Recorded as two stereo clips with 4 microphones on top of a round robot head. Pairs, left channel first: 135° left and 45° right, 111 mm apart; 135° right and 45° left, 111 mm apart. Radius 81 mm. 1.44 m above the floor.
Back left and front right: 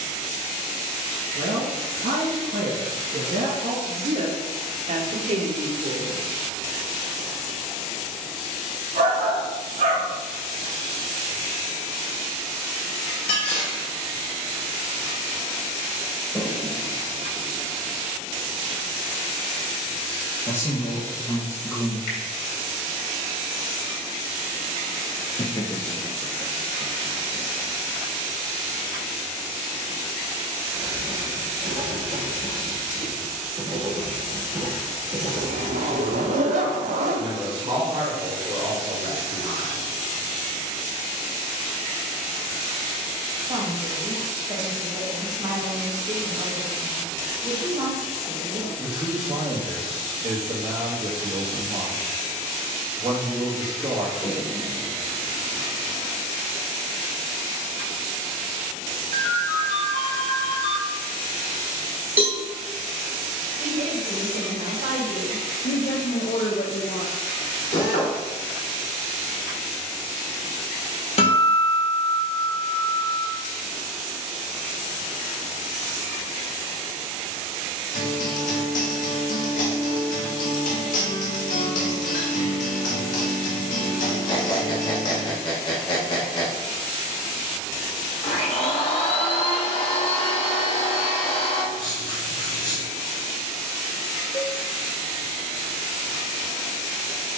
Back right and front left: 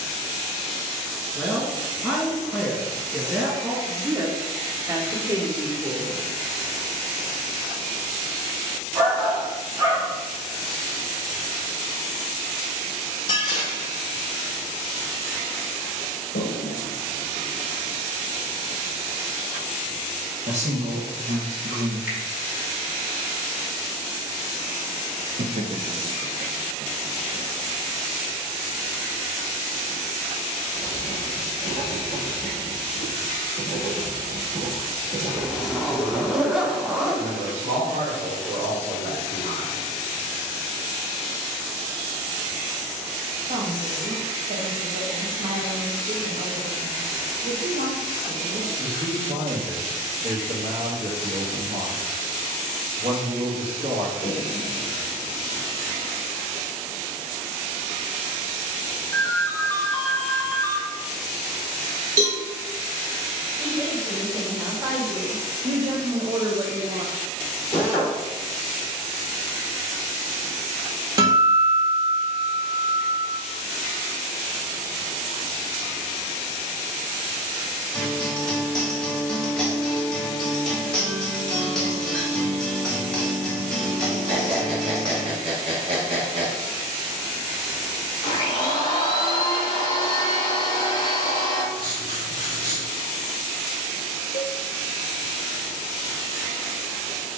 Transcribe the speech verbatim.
Well, I declare the death of this application forward. A symbol of green. Remember, small particles were also left behind. Someday, said Mister Higgins, smiling and speaking over to him, would you like to see it? The true scientist is the man with the open mind, one who will discard He did drink enough, I did. You gentlemen order what you want.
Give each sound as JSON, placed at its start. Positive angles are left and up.
{"t": 1.4, "sound": "a man speaking", "azimuth_deg": -35, "distance_m": 3.0}
{"t": 3.9, "sound": "a woman speaking", "azimuth_deg": -20, "distance_m": 1.5}
{"t": 8.9, "sound": "a shout", "azimuth_deg": -20, "distance_m": 1.8}
{"t": 13.3, "sound": "dishes clattering", "azimuth_deg": 175, "distance_m": 1.2}
{"t": 16.3, "sound": "a toilet flushing", "azimuth_deg": -140, "distance_m": 0.8}
{"t": 20.5, "sound": "a man speaking", "azimuth_deg": 65, "distance_m": 1.5}
{"t": 22.1, "sound": "a finger snap", "azimuth_deg": 125, "distance_m": 2.5}
{"t": 25.4, "sound": "laughter", "azimuth_deg": 75, "distance_m": 0.8}
{"t": 30.8, "sound": "writing", "azimuth_deg": 10, "distance_m": 2.5}
{"t": 35.3, "sound": "a zipper", "azimuth_deg": -40, "distance_m": 0.8}
{"t": 37.2, "sound": "a man speaking", "azimuth_deg": 15, "distance_m": 3.0}
{"t": 43.5, "sound": "a woman speaking", "azimuth_deg": 15, "distance_m": 1.7}
{"t": 48.8, "sound": "a man speaking", "azimuth_deg": 15, "distance_m": 2.5}
{"t": 54.2, "sound": "a toilet flushing", "azimuth_deg": -170, "distance_m": 1.2}
{"t": 59.1, "sound": "a ringtone", "azimuth_deg": -55, "distance_m": 1.2}
{"t": 62.2, "sound": "a cowbell", "azimuth_deg": 30, "distance_m": 1.8}
{"t": 63.6, "sound": "a woman speaking", "azimuth_deg": -25, "distance_m": 2.5}
{"t": 65.6, "sound": "a woman speaking", "azimuth_deg": 105, "distance_m": 0.9}
{"t": 67.7, "sound": "a drill", "azimuth_deg": 150, "distance_m": 2.0}
{"t": 71.2, "sound": "a guitar", "azimuth_deg": 105, "distance_m": 1.9}
{"t": 77.9, "sound": "a guitar", "azimuth_deg": 140, "distance_m": 1.5}
{"t": 84.3, "sound": "a squeak", "azimuth_deg": 90, "distance_m": 1.6}
{"t": 88.2, "sound": "a blender", "azimuth_deg": 170, "distance_m": 1.3}
{"t": 91.7, "sound": "writing", "azimuth_deg": 95, "distance_m": 1.6}
{"t": 94.3, "sound": "a cowbell", "azimuth_deg": -165, "distance_m": 0.9}